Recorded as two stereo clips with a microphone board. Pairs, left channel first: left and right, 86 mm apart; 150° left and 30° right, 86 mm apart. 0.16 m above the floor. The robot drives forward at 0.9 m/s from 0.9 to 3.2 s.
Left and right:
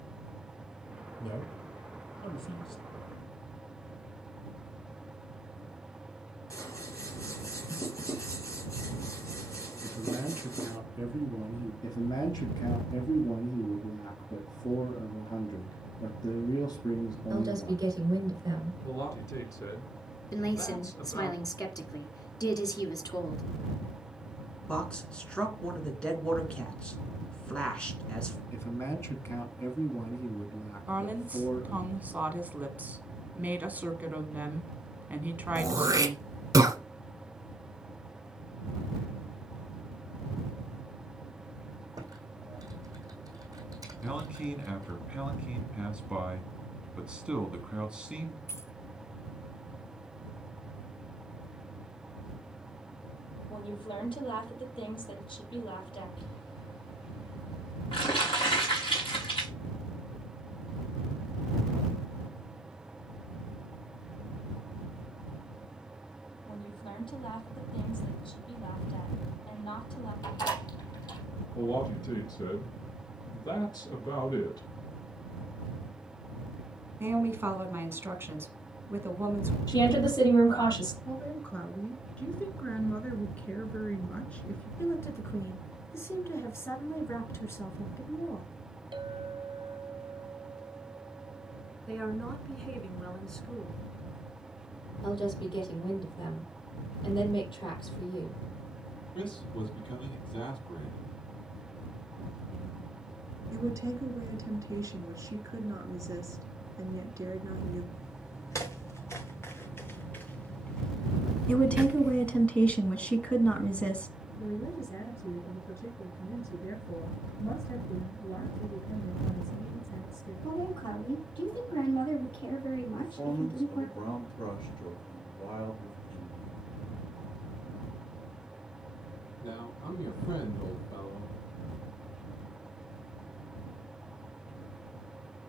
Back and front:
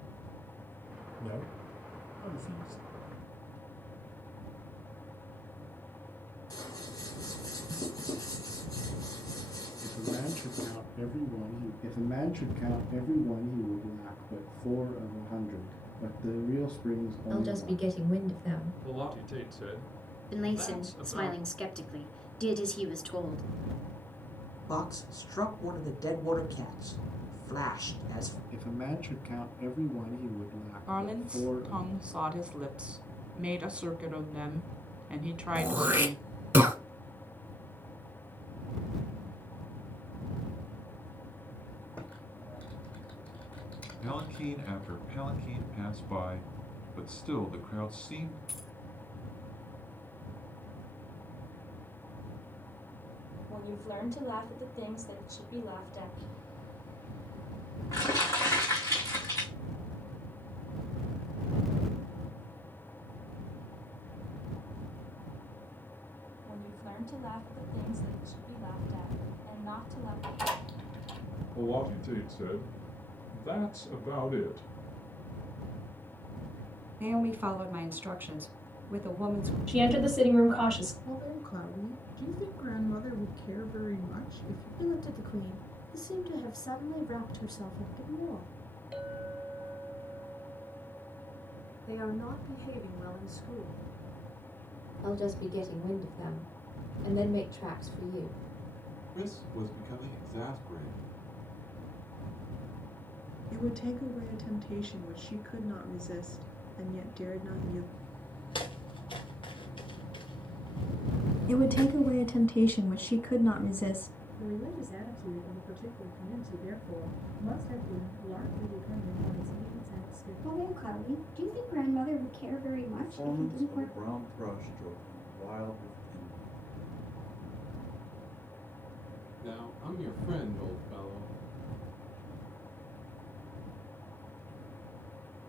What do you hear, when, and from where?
1.2 s a man speaking: 80° left, 4.5 m; by 2.8 s 100° left, 4.5 m
6.5 s scissors: 125° left, 2 m
9.8 s a man speaking: 140° right, 1.8 m
11.8 s a man speaking: 80° left, 1.9 m
17.3 s a woman speaking: 120° right, 2.5 m
18.8 s a man speaking: 60° left, 1.8 m
20.3 s a woman speaking: 75° left, 2.0 m
24.7 s a woman speaking: 165° left, 2 m
28.5 s a man speaking: 95° left, 1.4 m
30.9 s a woman speaking: 75° right, 1.1 m
35.5 s throat clearing: 85° right, 1.4 m
42.0 s typing on a keyboard: 135° right, 2 m
44.0 s a man speaking: 155° right, 1.3 m
48.5 s keys jangling: 60° left, 1.0 m
53.5 s a woman speaking: 100° left, 5 m
56.2 s crumpling: 95° left, 4.5 m
66.5 s a woman speaking: 95° left, 5 m
70.2 s a door slam: 60° left, 4 m
71.5 s a man speaking: 105° left, 2.5 m
77.0 s a woman speaking: 65° right, 1.3 m
79.7 s a woman speaking: 60° left, 4 m
81.0 s a woman speaking: 160° left, 1.7 m
84.8 s a woman speaking: 140° left, 2.0 m
88.9 s a clink: 110° right, 2 m
91.9 s a woman speaking: 170° left, 2 m
95.0 s a woman speaking: 105° left, 4 m
99.2 s a man speaking: 100° left, 5 m
103.5 s a woman speaking: 130° right, 2 m
107.9 s footsteps: 140° left, 2.5 m; by 112.5 s 145° right, 0.9 m
111.5 s a woman speaking: 145° left, 1.3 m
114.4 s a woman speaking: 40° left, 2.0 m
120.4 s a woman speaking: 80° left, 4.5 m
122.9 s a man speaking: 95° left, 3 m
129.4 s a man speaking: 60° left, 3.5 m